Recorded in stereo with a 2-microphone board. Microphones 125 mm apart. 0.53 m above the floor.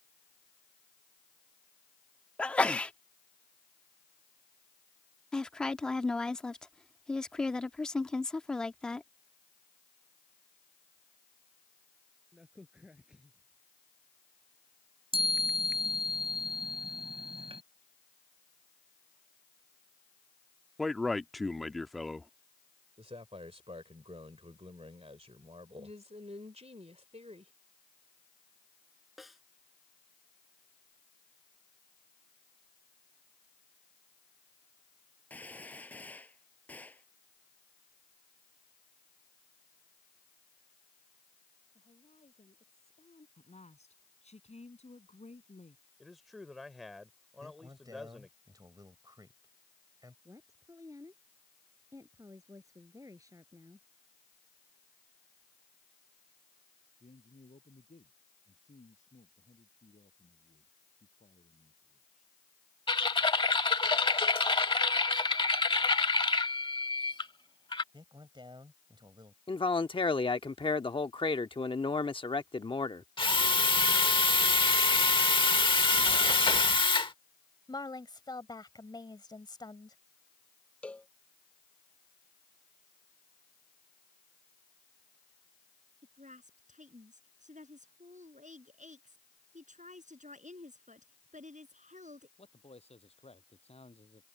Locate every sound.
2.4 s a sneeze: 10° left (ahead or behind)
5.3 s a woman speaking: 5° left (ahead or behind)
12.3 s a crack: 5° right (ahead or behind)
15.1 s a chime: 50° right (ahead or behind)
20.8 s a man speaking: centre (ahead or behind)
23.0 s a man speaking: 55° right (ahead or behind)
25.8 s a woman speaking: 60° right (ahead or behind)
29.2 s a snare drum: centre (ahead or behind)
35.3 s a gunshot: 10° left (ahead or behind)
41.8 s a woman speaking: 60° left (ahead or behind)
43.4 s a woman speaking: 65° left (ahead or behind)
46.0 s a man speaking: centre (ahead or behind)
47.4 s a man speaking: 30° right (ahead or behind)
50.2 s a woman speaking: 25° right (ahead or behind)
57.0 s a man speaking: 80° left
62.9 s typing on a keyboard: 45° left (ahead or behind)
67.9 s a man speaking: 40° right (ahead or behind)
69.5 s a man speaking: 40° left (ahead or behind)
73.2 s a drill: 40° left (ahead or behind)
77.7 s a woman speaking: 35° left (ahead or behind)
80.8 s a cowbell: 10° left (ahead or behind)
86.0 s a woman speaking: 85° right
92.4 s a man speaking: 55° left (ahead or behind)